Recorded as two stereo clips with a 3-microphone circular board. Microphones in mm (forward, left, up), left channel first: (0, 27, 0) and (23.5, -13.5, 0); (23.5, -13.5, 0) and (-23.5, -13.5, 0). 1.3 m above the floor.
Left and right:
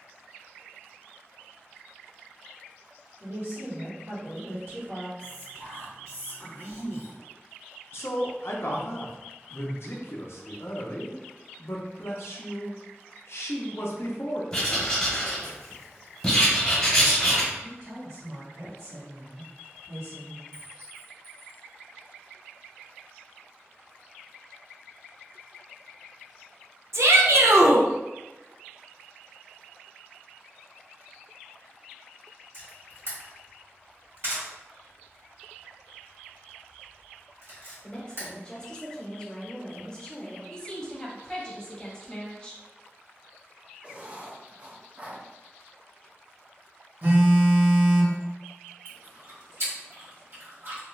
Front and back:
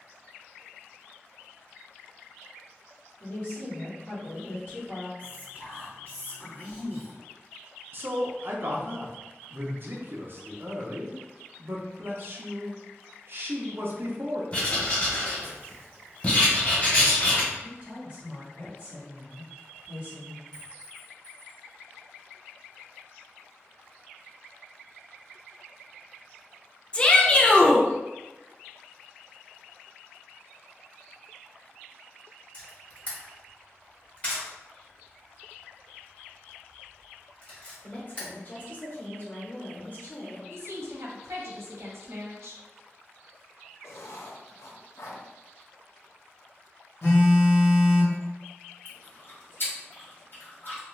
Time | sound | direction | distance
3.2 | a woman speaking | 50° right | 1.6 m
5.2 | whispering | 55° right | 1.8 m
7.9 | a man speaking | 145° left | 0.6 m
14.5 | writing | 40° left | 1.4 m
17.6 | a woman speaking | 35° right | 1.6 m
20.5 | a clink | 80° right | 1.1 m
26.9 | a shout | 70° right | 0.5 m
32.5 | a camera shutter | 60° right | 1.9 m
37.8 | a woman speaking | 45° left | 1.0 m
40.5 | a woman speaking | 170° right | 0.9 m
43.8 | writing | straight ahead | 0.5 m
47.0 | a phone buzzing | 20° right | 1.2 m
48.9 | chewing | 40° right | 1.8 m